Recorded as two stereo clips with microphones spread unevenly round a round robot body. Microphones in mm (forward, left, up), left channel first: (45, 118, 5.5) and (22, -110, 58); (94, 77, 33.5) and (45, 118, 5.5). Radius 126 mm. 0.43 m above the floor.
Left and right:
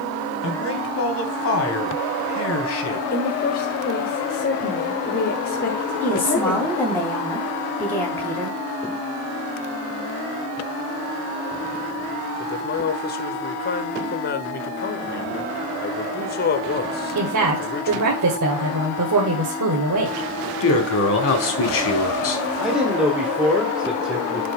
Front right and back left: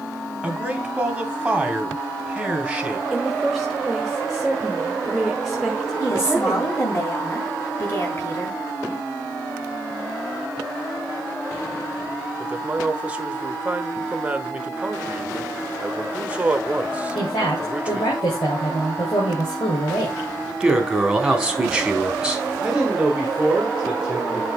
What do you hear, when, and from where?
0.4 s a man speaking: 75° left, 2.5 m
3.1 s a woman speaking: 75° left, 1.3 m
6.0 s a woman speaking: 10° left, 3.5 m
12.4 s a man speaking: 95° left, 1.2 m
17.1 s a woman speaking: 100° right, 2 m
20.6 s a man speaking: 65° left, 3.5 m
22.6 s a man speaking: 165° left, 1.2 m